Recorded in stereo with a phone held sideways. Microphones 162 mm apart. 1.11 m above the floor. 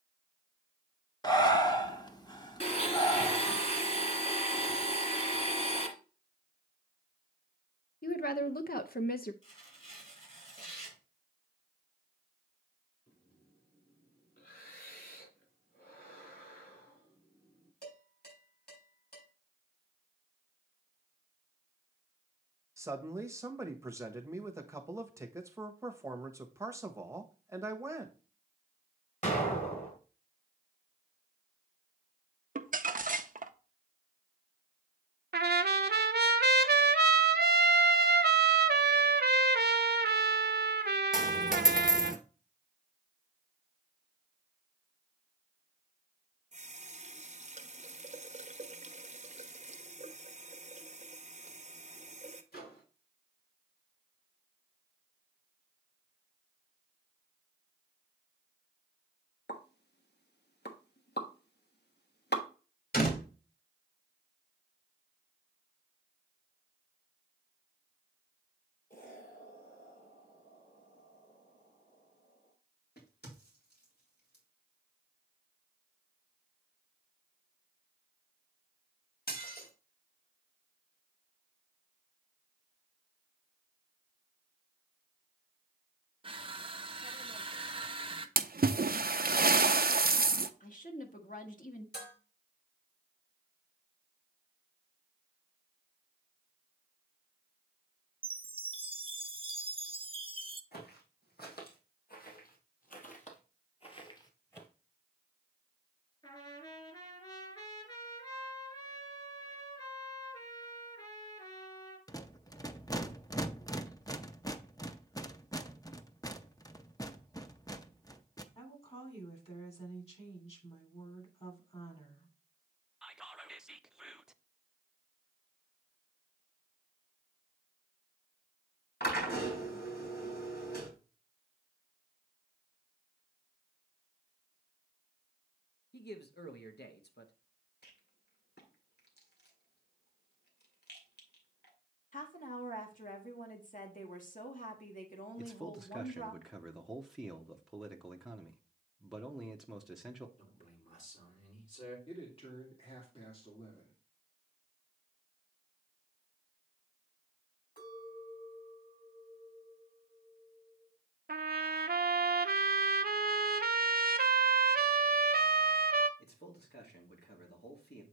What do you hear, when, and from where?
1.2 s breathing: 25° left (ahead or behind), 0.8 m
2.6 s a blender: 35° left (ahead or behind), 2 m
8.0 s a woman speaking: 65° left (ahead or behind), 0.5 m
9.4 s tearing paper: 40° left (ahead or behind), 4 m
13.1 s breathing: 60° left (ahead or behind), 4 m
17.8 s dishes clattering: 75° left (ahead or behind), 4.5 m
22.8 s a man speaking: 15° right (ahead or behind), 1.1 m
29.2 s an explosion: 45° left (ahead or behind), 2.5 m
32.5 s crumpling: 55° right (ahead or behind), 0.7 m
35.3 s a trumpet: 80° right, 0.6 m
41.1 s a dropped coin: 5° right (ahead or behind), 1.4 m
46.5 s a running tap: 45° right (ahead or behind), 0.9 m
52.5 s a microwave: 65° left (ahead or behind), 2 m
59.5 s a pop: 90° left, 1.2 m
62.9 s a door slam: 60° left (ahead or behind), 2 m
68.9 s an explosion: 55° left (ahead or behind), 4 m
73.0 s a crack: 80° left, 3.5 m
79.3 s dishes clattering: 65° left (ahead or behind), 1.4 m
86.2 s crushing: 30° right (ahead or behind), 0.6 m
88.4 s a splash: 65° right (ahead or behind), 0.6 m
90.6 s a woman speaking: 55° left (ahead or behind), 1.6 m
91.9 s dishes clattering: 80° left, 3.5 m
98.2 s a chime: 35° right (ahead or behind), 0.6 m
100.7 s footsteps: 75° left (ahead or behind), 4 m; by 104.7 s 10° left (ahead or behind), 1.6 m
106.2 s a trumpet: 30° left (ahead or behind), 2.5 m
112.1 s a rattle: 20° left (ahead or behind), 0.6 m
118.5 s a woman speaking: 40° left (ahead or behind), 3 m
123.0 s whispering: 5° right (ahead or behind), 0.6 m
129.0 s a drill: 85° left, 4 m
135.9 s a man speaking: 80° left, 1.0 m
137.8 s a rattle: 80° left, 1.8 m
142.1 s a woman speaking: 50° left (ahead or behind), 1.6 m
145.4 s a man speaking: centre (ahead or behind), 0.7 m
150.4 s a man speaking: 45° left (ahead or behind), 3 m
152.1 s a man speaking: 35° left (ahead or behind), 2 m
157.8 s a clink: 55° left (ahead or behind), 6 m
161.3 s a trumpet: 65° right (ahead or behind), 0.7 m
166.2 s a man speaking: 75° left (ahead or behind), 2.5 m